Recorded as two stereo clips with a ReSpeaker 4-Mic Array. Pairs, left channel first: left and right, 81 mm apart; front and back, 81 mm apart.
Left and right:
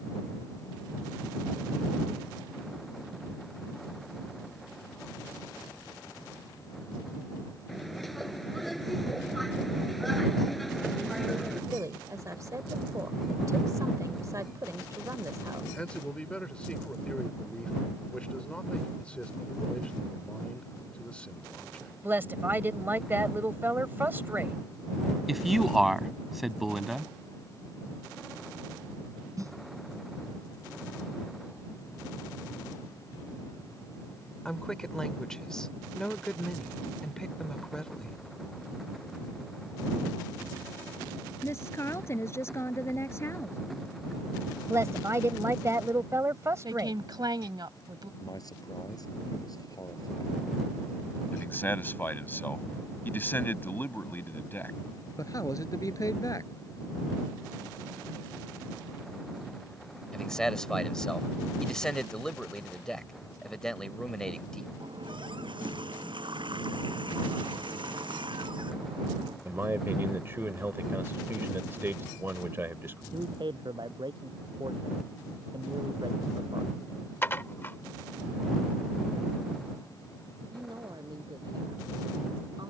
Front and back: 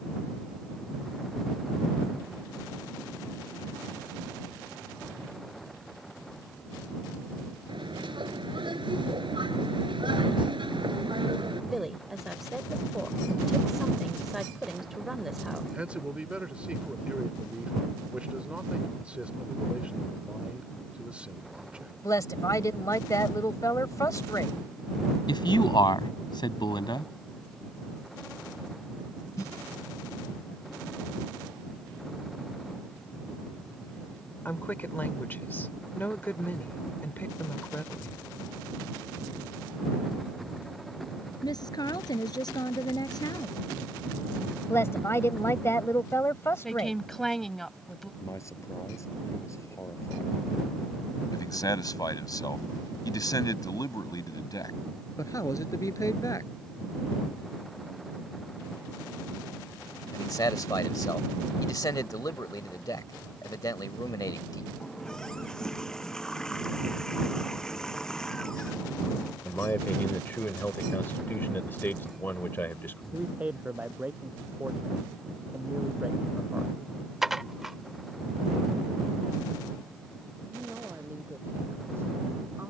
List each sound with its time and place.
7.7 s a bird: straight behind
11.7 s a woman speaking: 95° right
15.7 s a man speaking: 135° left
22.0 s a woman speaking: 35° right
25.3 s a man speaking: 5° right
29.4 s a snare drum: 45° right
34.5 s a woman speaking: 20° left
41.4 s a woman speaking: 35° left
44.7 s a woman speaking: 50° right
46.6 s a woman speaking: 85° right
48.2 s a man speaking: 50° left
51.3 s a man speaking: 30° left
55.2 s a man speaking: 45° left
60.1 s a man speaking: 10° left
64.8 s a running tap: 85° right
69.5 s a man speaking: 50° right
73.1 s a man speaking: 110° right
77.2 s dishes clattering: 100° left
80.5 s a woman speaking: 120° right